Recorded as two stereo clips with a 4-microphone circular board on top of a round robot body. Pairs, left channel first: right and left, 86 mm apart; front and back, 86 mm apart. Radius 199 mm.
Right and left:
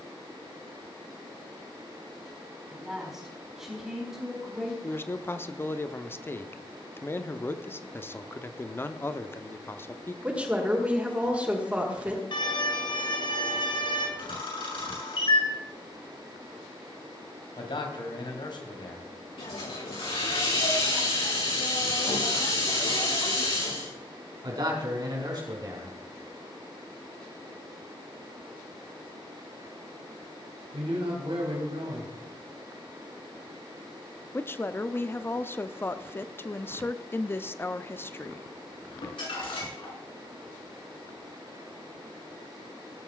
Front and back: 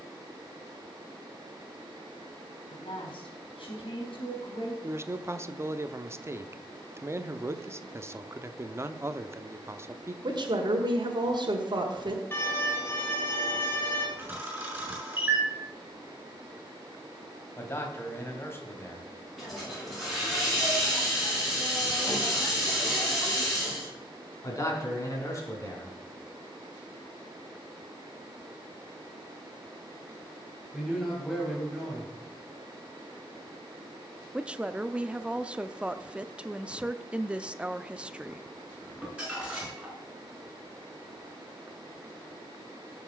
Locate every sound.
2.7 s a woman speaking: 5° left, 4.5 m
4.8 s a man speaking: 140° right, 1.1 m
10.2 s a woman speaking: 165° left, 2 m
12.3 s a violin: 65° right, 2.5 m
14.2 s a camera shutter: 110° right, 7 m
17.6 s a man speaking: 60° right, 3 m
19.4 s a hiss: 95° right, 8.5 m
24.4 s a man speaking: 55° left, 5 m
30.7 s a man speaking: 90° left, 3 m
34.3 s a woman speaking: 115° right, 0.9 m
39.0 s crumpling: 105° right, 5.5 m